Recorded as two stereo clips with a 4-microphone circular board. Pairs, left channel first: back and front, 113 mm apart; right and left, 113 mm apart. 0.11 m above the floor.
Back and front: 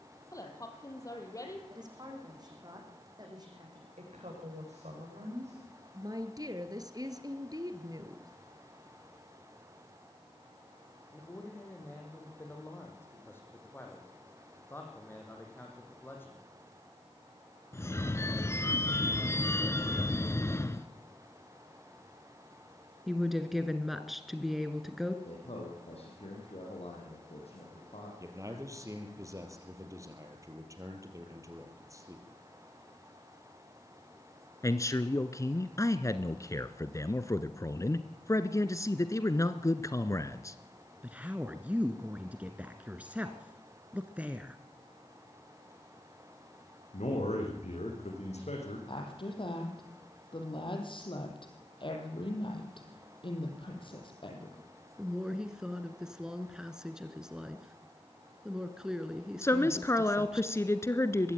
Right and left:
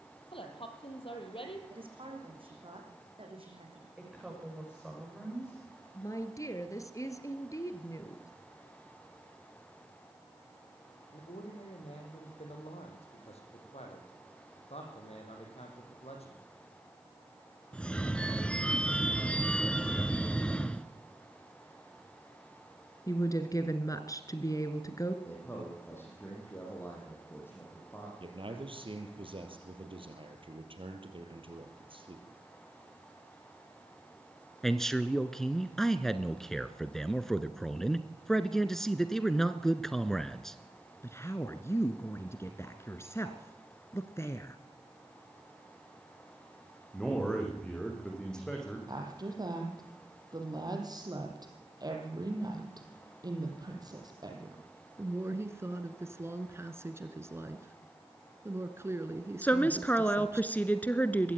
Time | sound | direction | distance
0.3 | a woman speaking | 120° right | 4 m
1.7 | a woman speaking | 55° left | 6.5 m
4.0 | a woman speaking | 10° left | 10 m
5.9 | a woman speaking | 40° right | 2.0 m
11.1 | a man speaking | 110° right | 5.5 m
17.7 | a phone ringing | 160° right | 1.0 m
23.1 | a woman speaking | 85° right | 1.8 m
25.2 | a man speaking | 160° right | 6 m
28.2 | a man speaking | 60° left | 3.5 m
34.6 | a man speaking | 170° right | 1.1 m
41.0 | a woman speaking | 60° right | 1.2 m
46.9 | a man speaking | 175° right | 6 m
48.9 | a woman speaking | 140° left | 4.5 m
55.0 | a woman speaking | 75° left | 1.7 m
59.4 | a woman speaking | 150° right | 1.2 m